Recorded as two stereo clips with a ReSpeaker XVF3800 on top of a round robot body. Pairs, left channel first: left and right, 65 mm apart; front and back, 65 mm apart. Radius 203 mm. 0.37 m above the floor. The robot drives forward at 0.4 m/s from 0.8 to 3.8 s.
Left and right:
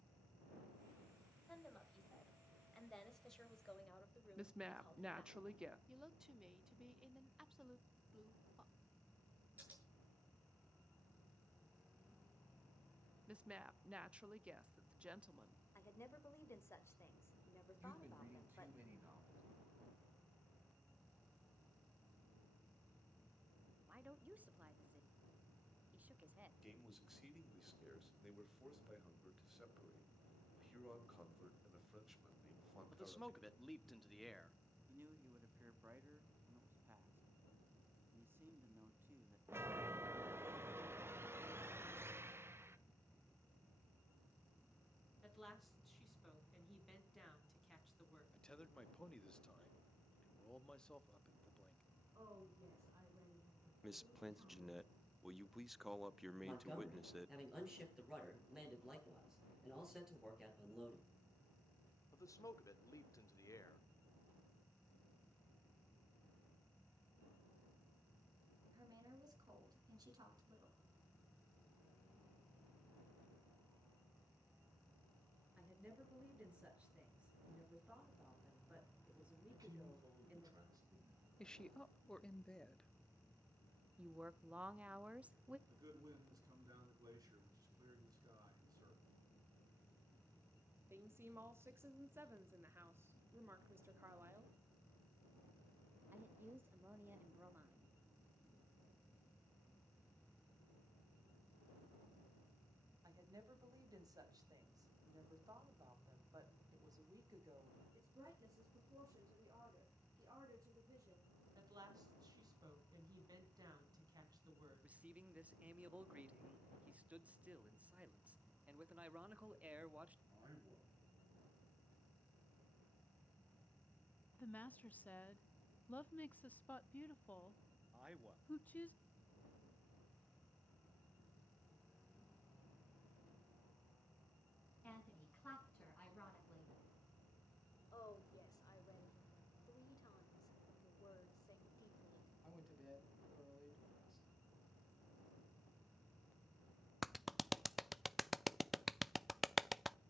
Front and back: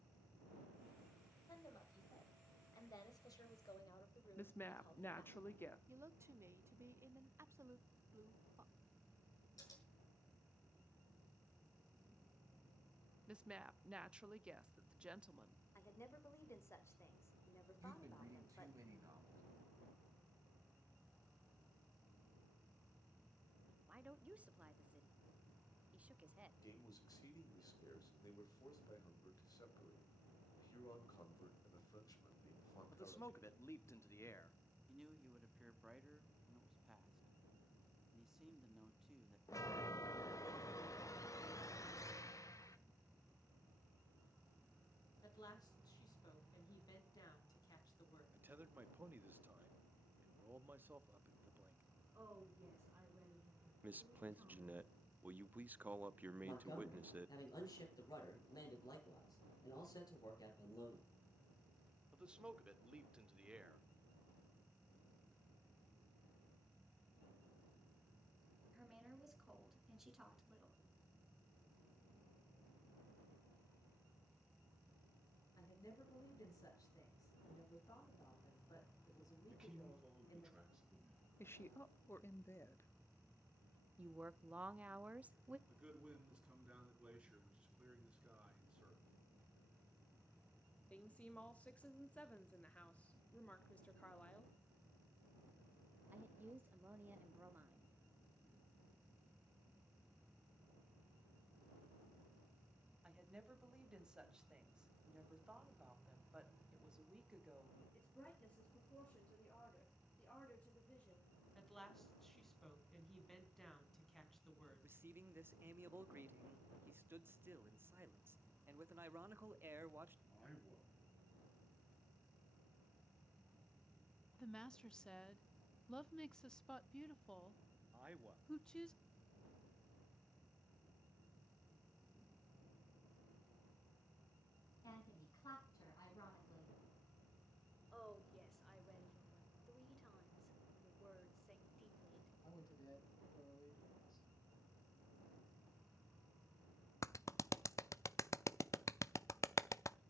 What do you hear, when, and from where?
1.5 s a woman speaking: 10° left, 4.5 m
4.4 s a woman speaking: 20° right, 1.0 m
5.9 s a woman speaking: 165° right, 0.9 m
9.6 s scissors: 25° right, 7 m
13.3 s a woman speaking: 130° right, 0.8 m
15.8 s a woman speaking: 45° left, 2.5 m
17.8 s a man speaking: 145° right, 3 m
23.9 s a woman speaking: 130° right, 1.0 m
26.6 s a man speaking: 5° right, 4 m
32.9 s a man speaking: straight ahead, 1.5 m
34.9 s a man speaking: 100° right, 1.5 m
39.5 s a chime: 35° right, 1.0 m
45.2 s a woman speaking: straight ahead, 4.5 m
48.3 s a man speaking: 155° left, 1.0 m
52.1 s a woman speaking: 125° right, 5 m
53.8 s a man speaking: 170° right, 0.8 m
56.4 s a man speaking: 5° right, 9 m
62.1 s a man speaking: 110° left, 1.7 m
68.7 s a woman speaking: 95° right, 6 m
75.6 s a woman speaking: 20° right, 7.5 m
79.5 s a man speaking: 100° right, 9 m
81.4 s a woman speaking: 20° left, 1.1 m
84.0 s a woman speaking: 135° right, 0.8 m
85.7 s a man speaking: 105° right, 8.5 m
90.9 s a woman speaking: 60° right, 1.4 m
96.1 s a woman speaking: 130° right, 1.3 m
103.0 s a woman speaking: 100° right, 4 m
107.9 s a woman speaking: 70° right, 10 m
111.5 s a woman speaking: 85° right, 4.5 m
114.8 s a man speaking: 145° right, 1.3 m
120.3 s a man speaking: 85° right, 9.5 m
124.4 s a woman speaking: 65° left, 0.8 m
127.9 s a man speaking: 145° right, 1.2 m
134.8 s a woman speaking: 10° left, 7 m
137.9 s a woman speaking: 90° left, 2.5 m
142.4 s a man speaking: 5° right, 4.5 m
147.0 s a clap: straight ahead, 0.7 m